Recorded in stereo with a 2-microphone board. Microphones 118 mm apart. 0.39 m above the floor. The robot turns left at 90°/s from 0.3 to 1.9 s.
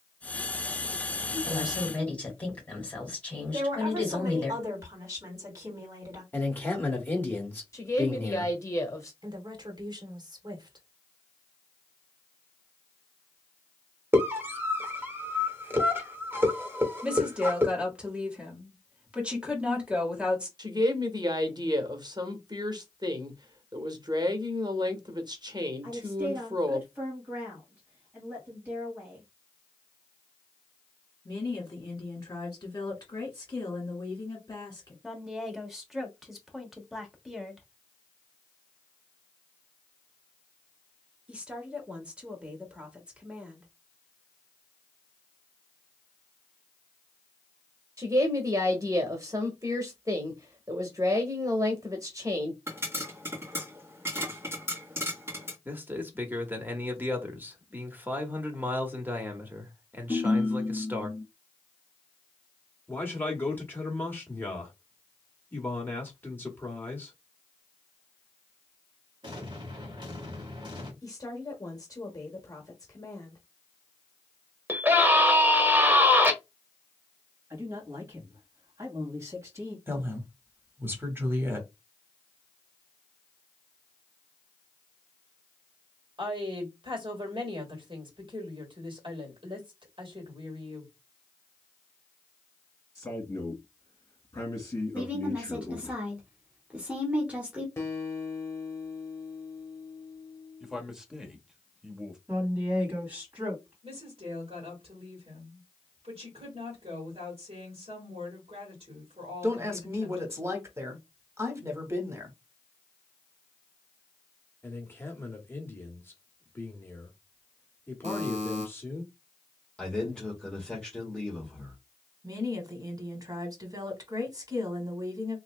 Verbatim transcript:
People are so ready to think themselves changed There were when it ever is so only many their other punishments accumulated up, An encampment of Indians She gave being me the near. idea of s- and the retribution was swift. Missus Dale got up to leave him, but she could not go without. s- She gave me the idea of some fierce thing that was dragging the length of its chain I had to stayed and on fro. good firm ground and let them dare away. Many of the Indian tribes developed great skill in the weaving of baskets. Don Diego stroked his pointed black beard. He started at once to obey the prophet's command. She gave me the idea of some fierce thing that was dragging the length of its chain. Vista is bigger than any of the others, being five hundred miles in diameter, and shines like a star. Why should I go to Chermashnya? Ivan asked in surprise. He started at once to obey the prophet's command. I do not like him. I'm only sixteen. Tell him, whispered Juliet. I pass over many other things peculiar to this island, lest I should weary you. Side note, primacy of Leaving the nature message over- aside, the same may justly. If I mistake, he will. Don Diego stroked. Missus Dale got up to leave him, but she could not go without saying some word of gratitude for all. Don't that ask he'd me what attempted. it's like there. I've never been there. An encampment of Indians being near, a party of them soon. I then took an affectionate leave of her. Many of the Indian tribes developed great skill in the weaving of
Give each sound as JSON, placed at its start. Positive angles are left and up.
{"t": 1.3, "sound": "a woman speaking", "azimuth_deg": 65, "distance_m": 2.5}
{"t": 3.5, "sound": "a woman speaking", "side_deg": -30, "distance_m": 3.0}
{"t": 6.3, "sound": "a man speaking", "side_deg": 15, "distance_m": 1.4}
{"t": 7.7, "sound": "a woman speaking", "side_deg": 25, "distance_m": 1.1}
{"t": 9.2, "sound": "a woman speaking", "side_deg": -35, "distance_m": 1.5}
{"t": 14.1, "sound": "a scream", "side_deg": -20, "distance_m": 1.3}
{"t": 17.0, "sound": "a woman speaking", "side_deg": -10, "distance_m": 1.6}
{"t": 20.6, "sound": "a woman speaking", "side_deg": -35, "distance_m": 0.9}
{"t": 25.8, "sound": "a woman speaking", "side_deg": -15, "distance_m": 2.5}
{"t": 31.2, "sound": "a woman speaking", "side_deg": 30, "distance_m": 1.7}
{"t": 35.0, "sound": "a woman speaking", "side_deg": 0, "distance_m": 1.2}
{"t": 41.3, "sound": "a woman speaking", "side_deg": -10, "distance_m": 1.2}
{"t": 48.0, "sound": "a woman speaking", "side_deg": -30, "distance_m": 0.9}
{"t": 52.7, "sound": "a pop", "side_deg": -20, "distance_m": 2.5}
{"t": 55.6, "sound": "a man speaking", "side_deg": -15, "distance_m": 1.0}
{"t": 60.1, "sound": "a ringtone", "side_deg": 30, "distance_m": 2.0}
{"t": 62.9, "sound": "a man speaking", "side_deg": 15, "distance_m": 0.9}
{"t": 69.2, "sound": "an explosion", "side_deg": -40, "distance_m": 2.0}
{"t": 71.0, "sound": "a woman speaking", "side_deg": 30, "distance_m": 1.1}
{"t": 74.7, "sound": "a scream", "side_deg": -15, "distance_m": 0.9}
{"t": 77.5, "sound": "a man speaking", "side_deg": -25, "distance_m": 2.5}
{"t": 79.9, "sound": "a woman speaking", "side_deg": -20, "distance_m": 1.3}
{"t": 86.2, "sound": "a woman speaking", "side_deg": -45, "distance_m": 2.0}
{"t": 93.0, "sound": "a man speaking", "side_deg": 25, "distance_m": 2.0}
{"t": 94.9, "sound": "a woman speaking", "side_deg": -10, "distance_m": 1.3}
{"t": 97.8, "sound": "a guitar", "side_deg": 25, "distance_m": 1.4}
{"t": 100.6, "sound": "a man speaking", "side_deg": -5, "distance_m": 1.0}
{"t": 102.3, "sound": "a woman speaking", "side_deg": -15, "distance_m": 3.0}
{"t": 103.8, "sound": "a woman speaking", "side_deg": -50, "distance_m": 2.0}
{"t": 109.4, "sound": "a woman speaking", "side_deg": -25, "distance_m": 1.3}
{"t": 114.6, "sound": "a man speaking", "side_deg": 20, "distance_m": 0.9}
{"t": 118.0, "sound": "a buzzer", "side_deg": -85, "distance_m": 1.3}
{"t": 119.8, "sound": "a man speaking", "side_deg": 5, "distance_m": 1.8}
{"t": 122.2, "sound": "a woman speaking", "side_deg": -30, "distance_m": 1.3}